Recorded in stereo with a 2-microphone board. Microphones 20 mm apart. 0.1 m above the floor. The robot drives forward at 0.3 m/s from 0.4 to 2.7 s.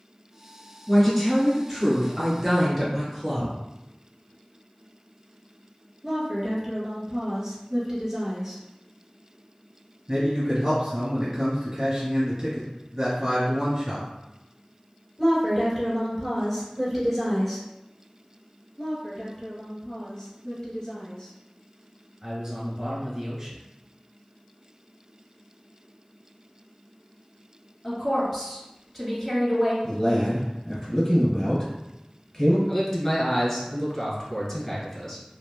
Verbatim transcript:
Why, to tell you the truth, I dined at my club. Lawford, after a long pause, lifted his eyes. Maybe you could help some when it comes to cashing in the ticket to that five to one shot. Lawford, after a long pause, lifted his eyes. Lawford, after a long pause, lifted his eyes. I was on the bottom of the ocean. A corpse, to be carried away. The lad, after looking about, came... I lifted my eyes and looked off towards Saint Agatha's.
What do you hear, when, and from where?
0.9 s a woman speaking: 15° left (ahead or behind), 1.1 m; by 3.5 s 10° left (ahead or behind), 1.3 m
6.0 s a woman speaking: 5° right (ahead or behind), 1.5 m
10.1 s a man speaking: 15° right (ahead or behind), 1.7 m
15.2 s a woman speaking: 15° left (ahead or behind), 2.0 m
18.8 s a woman speaking: 35° left (ahead or behind), 1.6 m
22.2 s a man speaking: 10° right (ahead or behind), 1.3 m
27.8 s a woman speaking: 20° left (ahead or behind), 1.7 m
29.8 s a man speaking: 30° left (ahead or behind), 1.5 m
32.7 s a man speaking: 20° left (ahead or behind), 1.3 m